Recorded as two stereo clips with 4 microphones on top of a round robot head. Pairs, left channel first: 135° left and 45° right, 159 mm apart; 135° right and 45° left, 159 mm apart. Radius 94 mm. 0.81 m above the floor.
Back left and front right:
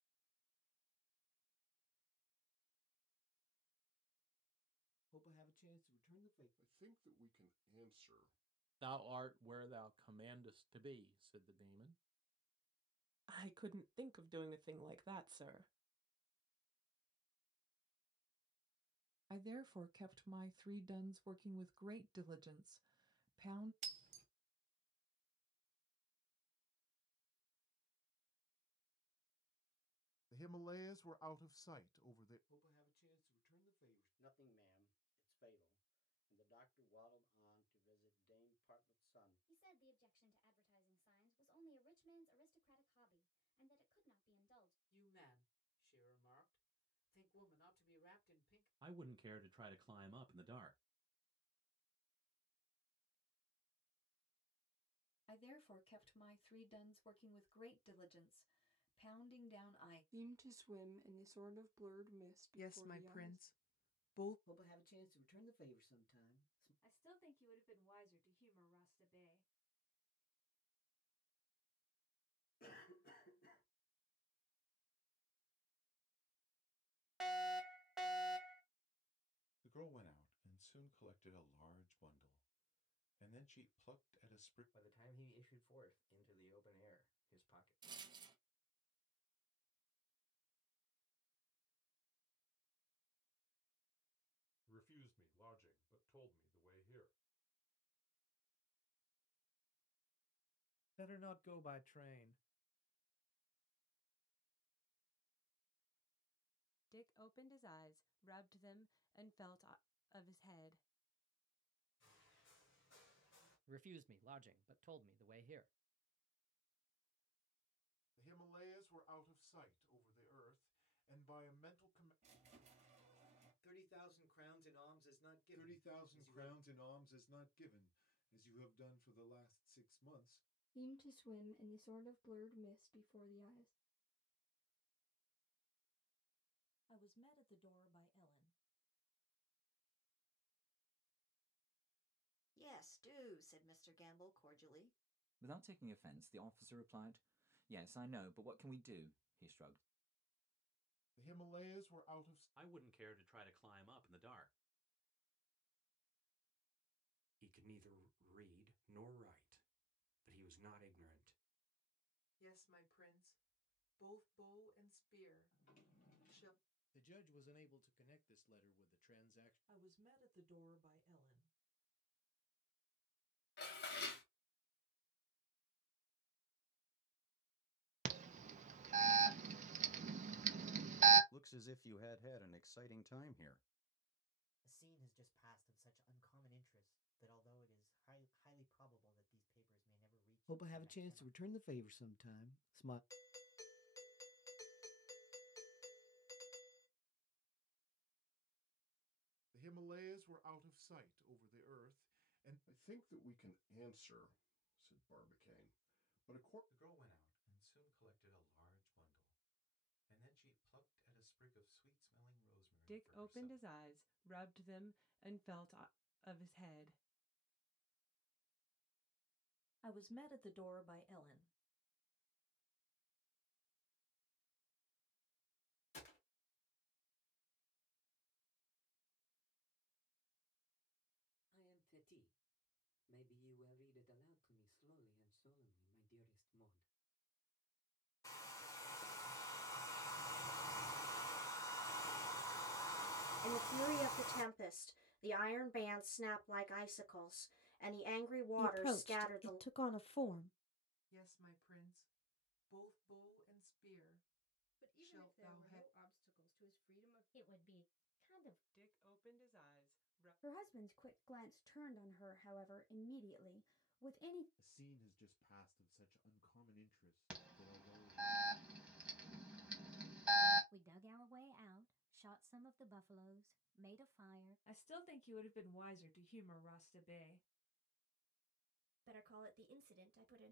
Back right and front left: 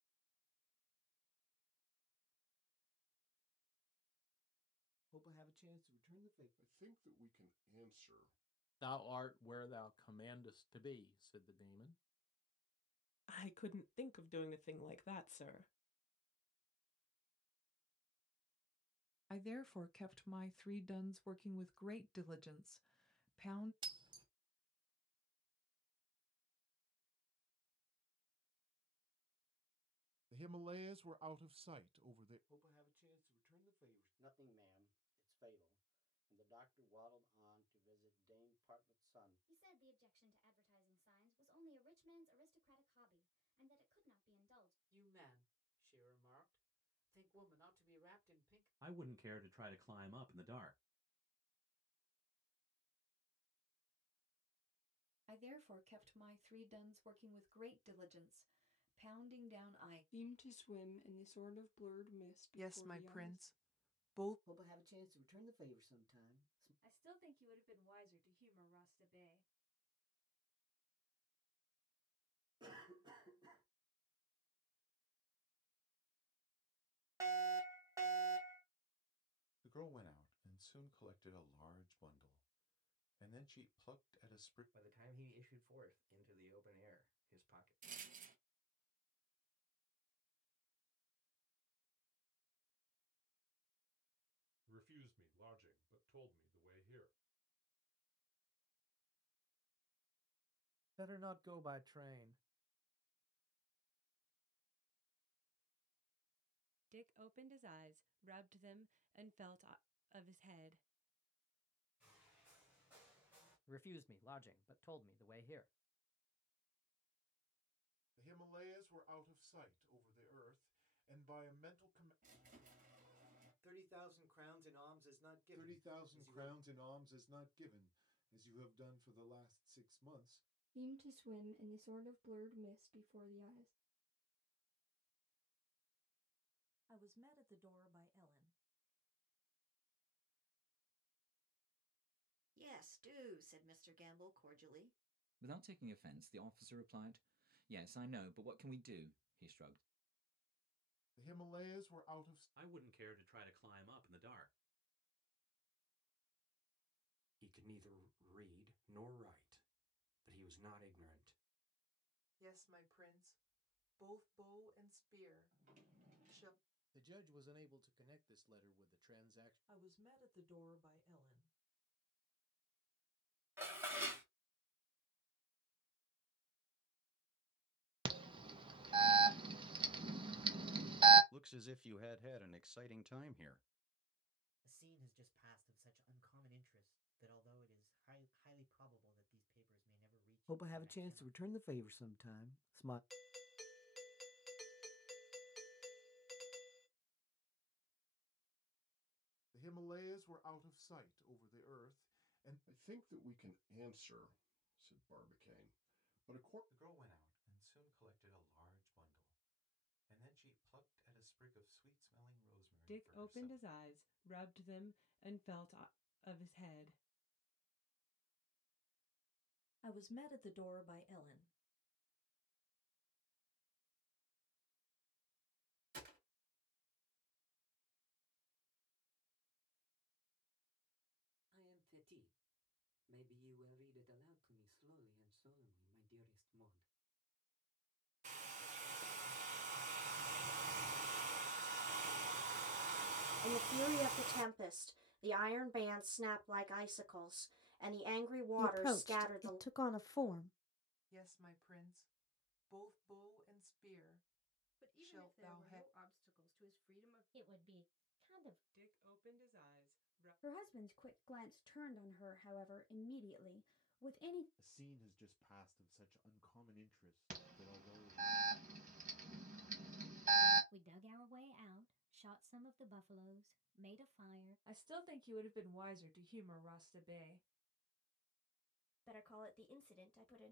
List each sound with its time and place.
5.1 s a man speaking: straight behind, 1.0 m; by 6.5 s 85° left, 1.8 m
6.6 s a man speaking: 5° left, 1.2 m
8.8 s a man speaking: 85° right, 0.6 m
13.3 s a woman speaking: 105° right, 0.8 m
19.3 s a woman speaking: 50° right, 0.8 m
23.8 s breaking glass: 10° right, 0.5 m
30.3 s a man speaking: 80° left, 0.5 m
32.5 s a man speaking: 125° left, 2 m
34.2 s a man speaking: 110° left, 1.9 m
39.5 s a woman speaking: 90° left, 2.5 m
44.9 s a man speaking: 115° left, 2.5 m
48.8 s a man speaking: 5° right, 0.7 m
55.3 s a woman speaking: 85° left, 1.8 m
60.1 s a woman speaking: 110° right, 1.0 m
62.6 s a woman speaking: 135° left, 0.6 m
64.5 s a man speaking: 110° left, 2.0 m
66.8 s a woman speaking: 60° left, 1.7 m
72.6 s a cough: 105° left, 2 m
77.2 s a fire alarm: 40° left, 1.3 m
79.6 s a man speaking: 165° left, 1.2 m
84.7 s a man speaking: 75° left, 1.8 m
87.8 s a rattle: 15° left, 0.6 m
94.7 s a man speaking: 60° left, 1.4 m
101.0 s a man speaking: 105° left, 0.6 m
106.9 s a woman speaking: 70° left, 0.5 m
112.0 s footsteps: 130° left, 2.5 m; by 113.6 s 125° left, 1.9 m
113.7 s a man speaking: 65° right, 0.5 m
118.2 s a man speaking: 85° left, 2.5 m
122.2 s a squeak: 5° left, 1.2 m
123.6 s a man speaking: 120° left, 2.5 m
125.5 s a man speaking: 110° left, 1.7 m
130.8 s a woman speaking: 80° left, 1.2 m
136.9 s a woman speaking: 110° left, 1.2 m
142.6 s a woman speaking: 65° left, 1.5 m
145.4 s a man speaking: 30° left, 0.7 m
151.2 s a man speaking: 170° left, 1.3 m
152.6 s a man speaking: 40° left, 1.2 m
157.4 s a man speaking: 15° right, 1.2 m
162.4 s a woman speaking: 115° left, 2.5 m
165.5 s a drawer: 90° left, 1.4 m
166.9 s a man speaking: 105° left, 0.9 m
169.7 s a woman speaking: 25° right, 1.5 m
173.6 s dishes clattering: 120° left, 1.3 m
178.1 s an alarm: 10° right, 0.6 m
181.3 s a man speaking: 120° left, 0.5 m
184.6 s a man speaking: 65° left, 1.6 m
190.5 s a man speaking: 150° left, 0.5 m
193.1 s a doorbell: 135° left, 0.9 m
199.5 s a man speaking: 65° right, 0.8 m
202.7 s a man speaking: 95° left, 1.3 m
206.7 s a man speaking: 115° left, 2.5 m
212.9 s a woman speaking: 140° right, 0.7 m
219.8 s a woman speaking: 145° right, 1.2 m
225.9 s a gunshot: 85° left, 2 m
231.5 s a man speaking: 95° left, 2.5 m
238.2 s a hair dryer: 70° left, 0.5 m
243.4 s a woman speaking: 105° left, 2 m
248.6 s a woman speaking: 165° left, 0.7 m
251.1 s a woman speaking: 135° left, 2.0 m
254.8 s a woman speaking: 140° left, 2 m
257.3 s a woman speaking: 95° left, 1.1 m
258.7 s a woman speaking: 50° left, 1.4 m
260.4 s a woman speaking: 175° right, 0.8 m
264.6 s a man speaking: 140° left, 0.8 m
267.3 s an alarm: 35° left, 1.7 m
270.7 s a woman speaking: 25° left, 0.7 m
274.7 s a woman speaking: 105° left, 1.1 m
279.1 s a woman speaking: 50° right, 1.0 m